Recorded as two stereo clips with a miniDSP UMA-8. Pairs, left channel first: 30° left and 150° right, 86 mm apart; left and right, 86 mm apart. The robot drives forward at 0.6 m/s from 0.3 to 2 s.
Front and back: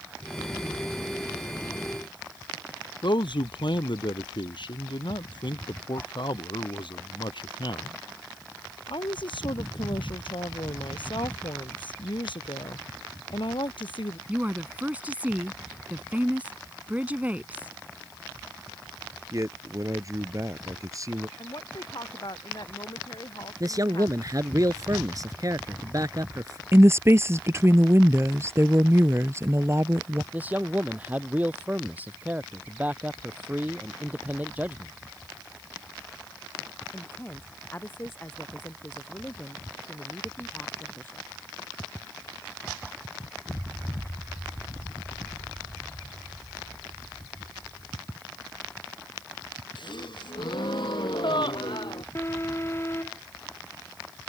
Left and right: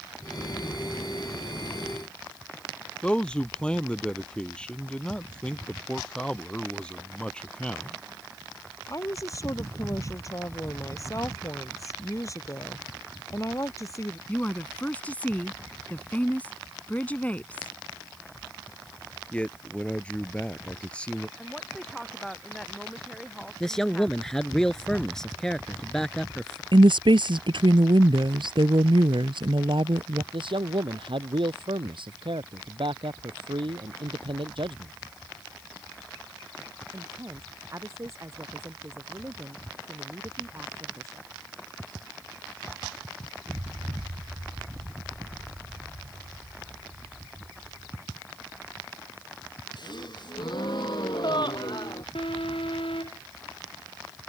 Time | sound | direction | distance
3.0 | a man speaking | 10° left | ?
8.9 | a woman speaking | 40° left | ?
14.3 | a woman speaking | 150° left | ?
19.3 | a man speaking | 165° left | ?
21.4 | a woman speaking | 5° left | ?
23.6 | a man speaking | 175° left | ?
26.7 | a woman speaking | 90° right | ?
30.3 | a man speaking | 80° right | ?
36.9 | a woman speaking | 35° right | ?
43.5 | an explosion | 65° right | ?
49.8 | a gasp | 60° left | ?
52.1 | an alarm | 90° left | ?